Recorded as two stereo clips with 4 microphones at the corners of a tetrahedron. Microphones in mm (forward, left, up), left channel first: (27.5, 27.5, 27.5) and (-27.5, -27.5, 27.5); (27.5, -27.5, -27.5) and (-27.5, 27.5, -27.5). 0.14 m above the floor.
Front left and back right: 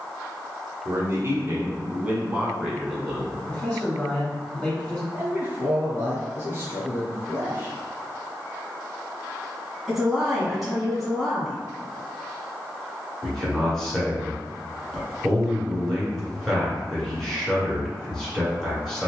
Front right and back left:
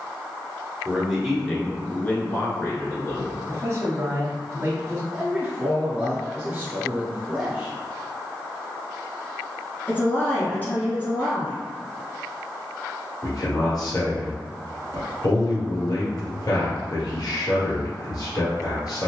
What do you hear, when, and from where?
0.8 s a man speaking: 145° right, 1.4 m; by 3.4 s 40° right, 1.5 m
3.5 s a man speaking: 110° left, 1.4 m
5.1 s a man speaking: 170° right, 1.8 m
9.9 s a woman speaking: 55° right, 1.6 m
13.2 s a man speaking: 40° right, 2.0 m